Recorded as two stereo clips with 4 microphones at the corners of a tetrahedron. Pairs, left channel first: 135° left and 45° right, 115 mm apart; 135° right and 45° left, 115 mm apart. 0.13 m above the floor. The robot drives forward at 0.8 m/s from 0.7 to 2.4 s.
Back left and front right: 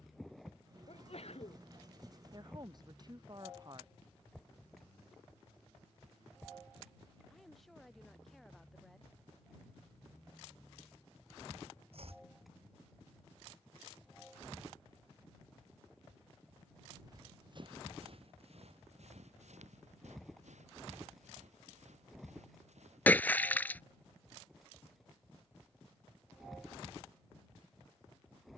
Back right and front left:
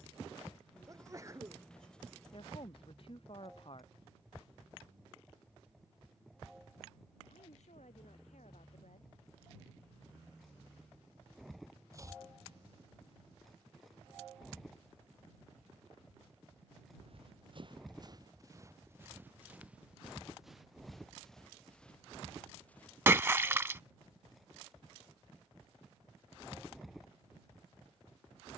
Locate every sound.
0.9 s a sneeze: 105° left; by 1.6 s 110° left
2.3 s a woman speaking: 100° right
7.3 s a woman speaking: 135° right
11.9 s chopping: 15° right
17.0 s running footsteps: 10° left; by 23.1 s 60° right
23.1 s a splash: 85° left